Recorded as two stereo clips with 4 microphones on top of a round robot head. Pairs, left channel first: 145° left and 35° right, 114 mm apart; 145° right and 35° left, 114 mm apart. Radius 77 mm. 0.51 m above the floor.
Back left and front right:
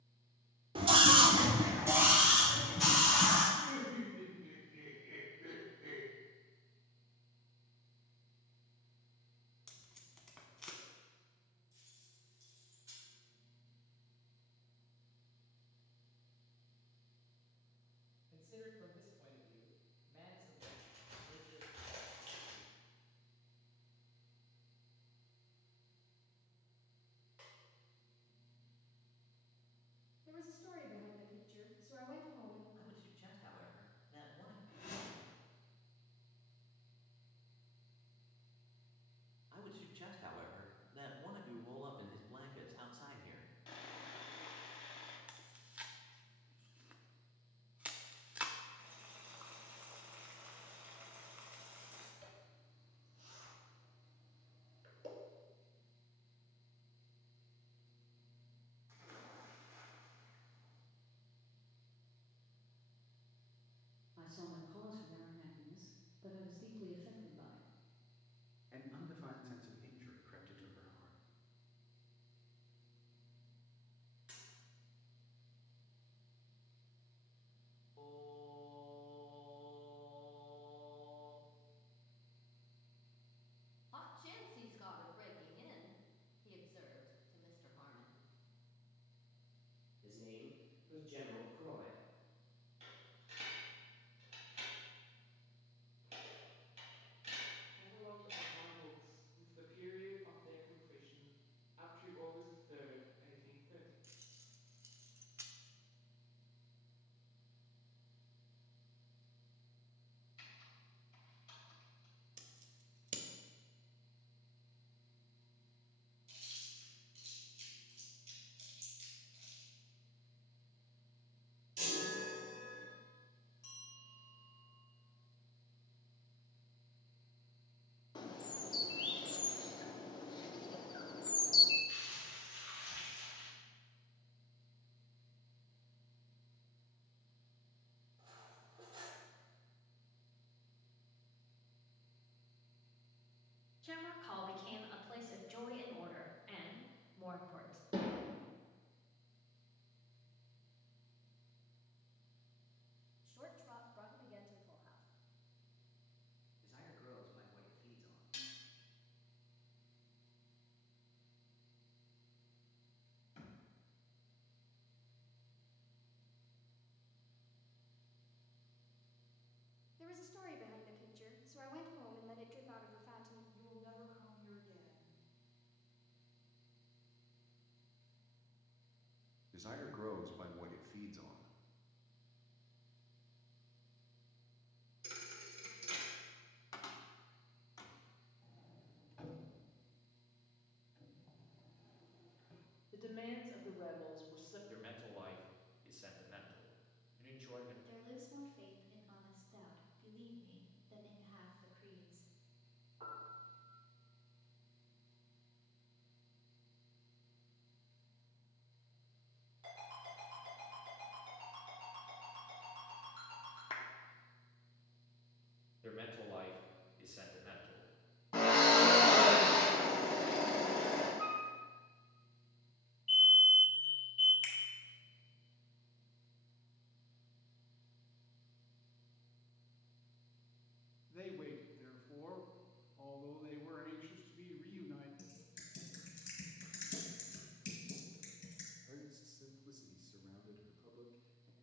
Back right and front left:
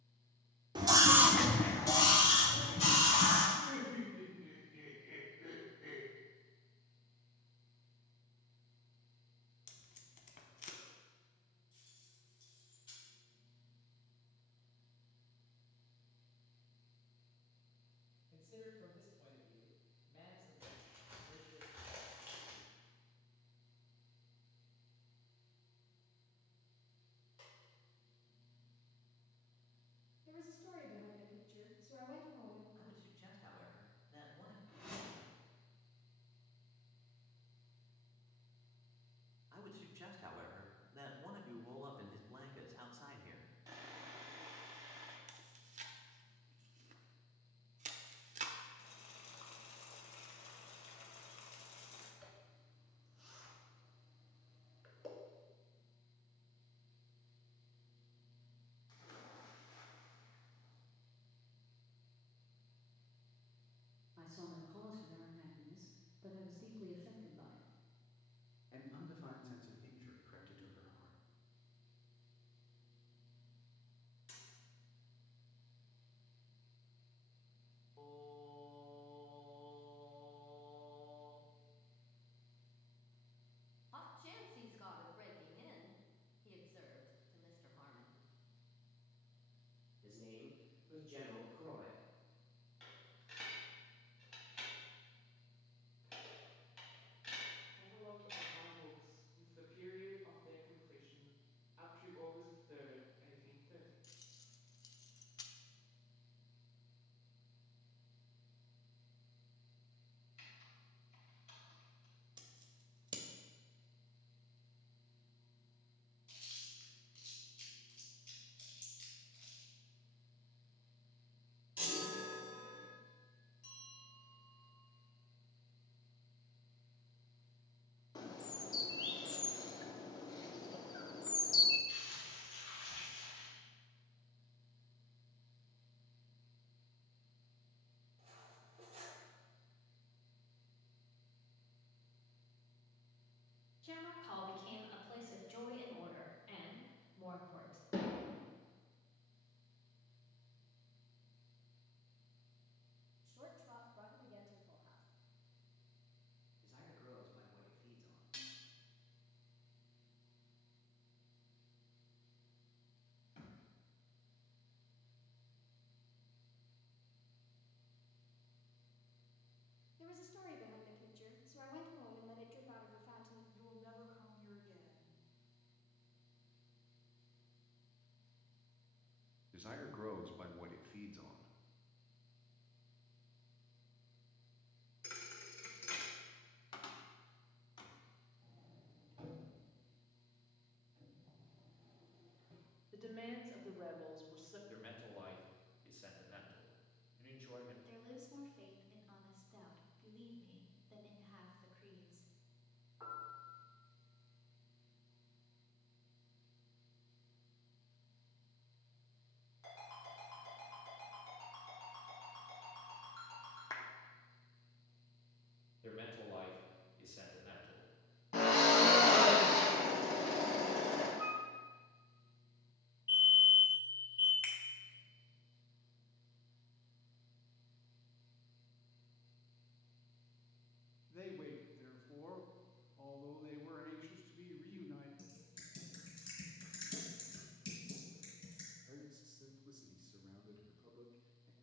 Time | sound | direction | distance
0.8 | a scream | 10° right | 1.1 m
3.6 | laughter | 65° right | 3 m
9.7 | tape being pulled | 130° right | 0.7 m
11.7 | keys jangling | 100° right | 3 m
18.3 | a man speaking | 105° right | 3 m
20.6 | a crack | 35° right | 2 m
27.4 | a snare drum | 110° right | 2 m
30.2 | a woman speaking | 120° right | 3 m
32.8 | a man speaking | 160° left | 2 m
34.7 | a whoosh | 130° left | 1.5 m
39.5 | a man speaking | 20° right | 1.2 m
43.7 | sawing | 95° left | 0.7 m
45.3 | chewing | 45° left | 0.6 m
48.8 | boiling | 110° right | 0.7 m
52.2 | a zipper | 55° right | 1.5 m
58.9 | a splash | 100° right | 1.2 m
64.2 | a woman speaking | 25° right | 1.1 m
68.7 | a man speaking | 110° right | 1.7 m
74.3 | a dropped coin | 115° right | 2 m
78.0 | singing | 145° left | 1.0 m
83.9 | a woman speaking | 145° left | 1.4 m
90.0 | a man speaking | 25° right | 2.5 m
92.8 | a dropped coin | 60° right | 2 m
97.7 | a woman speaking | 40° right | 2 m
104.0 | keys jangling | 95° right | 0.5 m
110.4 | typing on a keyboard | 165° right | 3 m
112.4 | scissors | 20° right | 0.7 m
116.3 | chewing | 65° right | 1.8 m
121.8 | a chime | 45° right | 2.0 m
123.6 | a bell | 150° right | 2.5 m
128.2 | a bird | 175° left | 0.7 m
131.9 | crumpling | 110° right | 2.5 m
138.2 | cutlery clinking | 10° left | 0.9 m
143.8 | a woman speaking | 130° right | 2 m
147.9 | hammering | 85° right | 1.7 m
153.2 | a woman speaking | 40° left | 0.8 m
156.6 | a man speaking | 175° left | 2.5 m
158.3 | dishes clattering | 130° left | 1.2 m
163.4 | a thud | straight behind | 1.8 m
170.0 | a woman speaking | 125° right | 1.2 m
173.5 | a woman speaking | 65° right | 2.5 m
179.5 | a man speaking | 30° right | 0.8 m
185.0 | a thud | 75° right | 0.8 m
186.7 | a cupboard door | 170° right | 0.8 m
188.4 | a sliding door | 70° left | 1.1 m
192.9 | a woman speaking | 115° left | 1.4 m
194.7 | a man speaking | 95° right | 1.4 m
197.8 | a woman speaking | 50° right | 1.6 m
203.0 | a piano | 30° right | 1.4 m
209.6 | a ringtone | 80° right | 3 m
213.7 | a clap | 160° left | 1.0 m
215.8 | a man speaking | 115° right | 2 m
218.3 | a drill | 165° right | 3 m
221.2 | a flute | 15° left | 0.9 m
223.1 | a fire alarm | 125° right | 3 m
224.4 | a finger snap | 135° left | 1.3 m
231.1 | a man speaking | 170° right | 1.0 m
235.2 | typing on a keyboard | 160° left | 1.8 m
238.8 | a man speaking | straight ahead | 1.0 m